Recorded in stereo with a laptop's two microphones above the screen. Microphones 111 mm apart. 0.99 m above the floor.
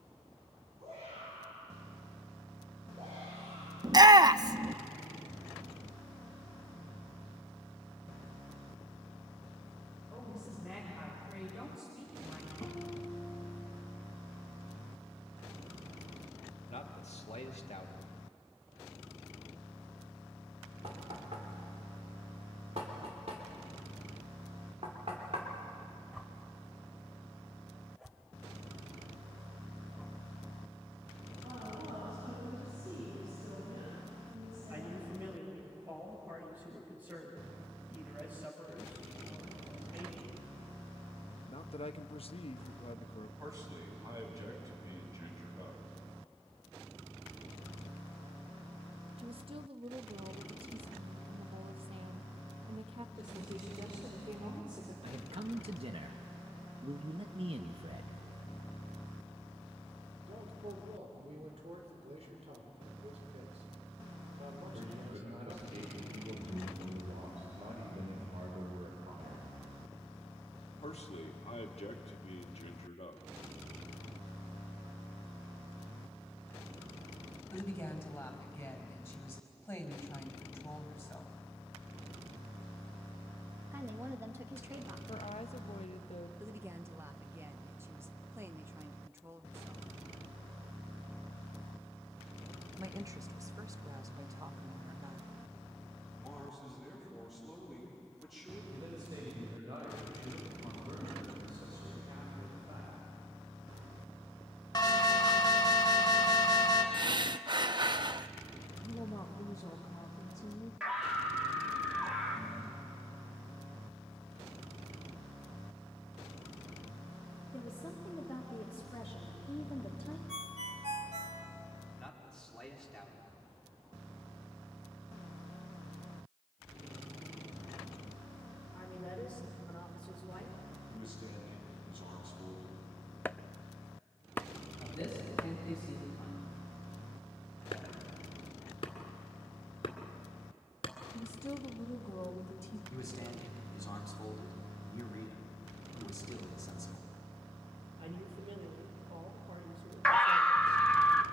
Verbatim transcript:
Ass! Oh, Missus Magpie, pray don't speak in my name. Not the slightest doubt. That I can perceive, replied the clerk. Personally, I object to being gingered up. She was still the little girl with the teaspoon and the bowl of sand, and the captain suggested that the announcers of I have come to dinner. Will you let me in, Fred? Don't pull the roll. We went towards the glacier tunnel. It was fixed. Not much of it was not escaping people from the rocks, not even in harbor where it comes. Personally, I object to being gingered up. Lou began to laugh again, and she was plainly trying to control herself. Finally, one of them took his trademark. Her eyes avoided the... Lou began to laugh again, and she was plainly trying to control herself. My interest was first roused by talking on her back. Mars is therefore slowly, but surely devastating her diet. There was something about the expression, even the type. Not the slightest doubt. Army letters from an officer's wife. He was standing, his arms folded. Of this, can't they see the time? He was still the little girl with the teeth. He was standing, his arms folded. You read him. He was still insensible. I knew familiar with all parties who were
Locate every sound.
0.8 s a shout: 85° right, 10 m
3.8 s a shout: 35° right (ahead or behind), 0.6 m
10.1 s a woman speaking: 5° right (ahead or behind), 4.5 m
12.6 s a guitar: 25° left (ahead or behind), 1.4 m
16.7 s a man speaking: 75° left (ahead or behind), 1.7 m
20.8 s knocking: 65° right (ahead or behind), 3 m
26.1 s a whoosh: centre (ahead or behind), 1.4 m
31.4 s a woman speaking: 80° right, 8 m
34.7 s a man speaking: 15° right (ahead or behind), 6 m
41.5 s a man speaking: 60° left (ahead or behind), 0.9 m
43.4 s a man speaking: 30° right (ahead or behind), 6 m
49.2 s a woman speaking: 55° right (ahead or behind), 1.1 m
53.1 s a woman speaking: 45° right (ahead or behind), 2.5 m
55.0 s a man speaking: 60° right (ahead or behind), 1.0 m
60.3 s a man speaking: 75° right (ahead or behind), 4 m
64.7 s a man speaking: 80° right, 3.5 m
70.8 s a man speaking: 70° left (ahead or behind), 1.7 m
77.5 s a woman speaking: 20° left (ahead or behind), 4.5 m
83.7 s a woman speaking: 20° right (ahead or behind), 1.3 m
85.1 s a woman speaking: 65° left (ahead or behind), 1.0 m
86.4 s a woman speaking: 20° right (ahead or behind), 0.9 m
92.8 s a woman speaking: 30° right (ahead or behind), 0.8 m
96.2 s a man speaking: centre (ahead or behind), 6 m
98.7 s a man speaking: 40° right (ahead or behind), 5.5 m
104.7 s an alarm: 35° left (ahead or behind), 3 m
106.9 s breathing: 45° right (ahead or behind), 0.6 m
108.8 s a woman speaking: 30° left (ahead or behind), 1.2 m
110.8 s a scream: 5° right (ahead or behind), 1.9 m
117.5 s a woman speaking: 25° left (ahead or behind), 2 m
120.3 s a ringtone: 75° right (ahead or behind), 1.5 m
122.0 s a man speaking: 10° left (ahead or behind), 2.5 m
128.7 s a woman speaking: 10° left (ahead or behind), 3.5 m
130.9 s a man speaking: 50° right (ahead or behind), 7 m
133.2 s chopping: 15° left (ahead or behind), 0.5 m
134.8 s a man speaking: 35° left (ahead or behind), 3 m
137.7 s chopping: 50° left (ahead or behind), 2.0 m
141.1 s a woman speaking: 25° left (ahead or behind), 1.2 m
142.9 s a man speaking: 30° left (ahead or behind), 3 m
148.0 s a man speaking: 55° right (ahead or behind), 2.5 m
150.0 s a scream: 10° left (ahead or behind), 1.8 m